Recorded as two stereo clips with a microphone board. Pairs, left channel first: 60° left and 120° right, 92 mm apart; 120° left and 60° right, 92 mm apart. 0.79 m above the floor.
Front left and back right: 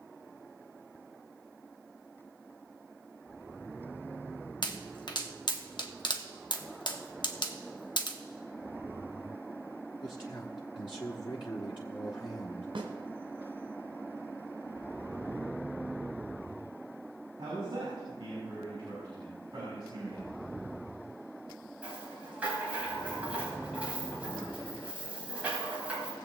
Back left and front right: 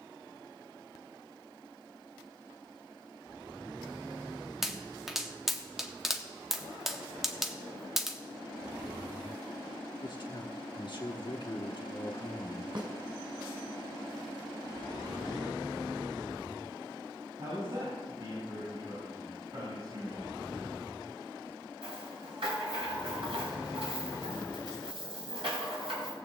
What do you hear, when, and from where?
4.6 s a pop: 25° left, 1.0 m
10.0 s a man speaking: 90° left, 1.2 m
12.8 s a snare drum: 95° right, 1.9 m
17.4 s a man speaking: 85° right, 5 m
21.8 s a rattle: 45° right, 4 m